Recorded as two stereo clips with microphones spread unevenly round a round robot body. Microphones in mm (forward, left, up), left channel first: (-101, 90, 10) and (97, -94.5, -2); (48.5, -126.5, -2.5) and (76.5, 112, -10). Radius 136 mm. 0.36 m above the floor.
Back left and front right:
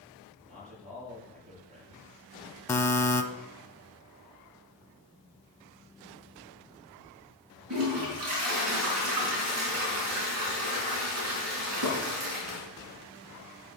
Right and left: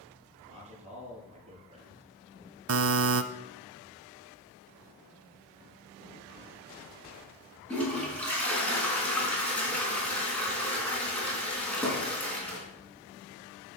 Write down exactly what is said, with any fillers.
Watches all of my good things.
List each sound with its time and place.
0.5 s a man speaking: 20° left, 6.5 m
2.7 s a buzzer: 55° left, 0.8 m
7.7 s a toilet flushing: 15° right, 5 m